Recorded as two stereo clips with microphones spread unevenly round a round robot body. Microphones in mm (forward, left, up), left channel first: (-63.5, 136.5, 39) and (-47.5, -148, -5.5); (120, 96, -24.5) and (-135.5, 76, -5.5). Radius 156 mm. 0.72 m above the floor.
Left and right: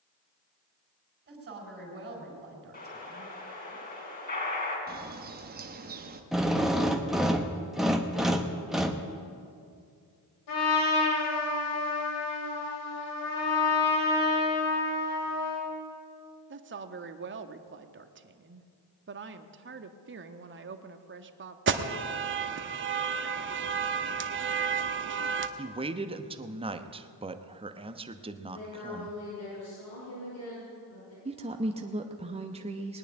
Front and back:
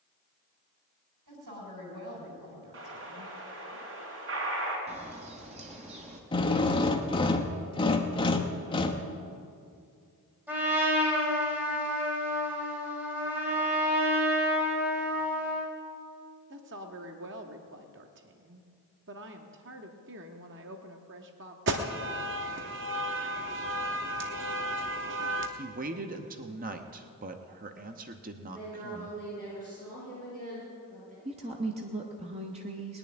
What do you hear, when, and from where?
1.3 s a woman speaking: 135° right, 4 m
2.7 s an explosion: 150° left, 4 m
4.9 s a bird: 110° right, 1.1 m
6.3 s a drill: 20° right, 0.7 m
10.5 s a trumpet: 100° left, 4.5 m
16.5 s a woman speaking: 125° right, 1.0 m
21.7 s an alarm: 125° right, 0.9 m
25.6 s a man speaking: 130° right, 0.8 m
28.5 s a woman speaking: 125° left, 8 m
31.2 s a woman speaking: 120° right, 0.7 m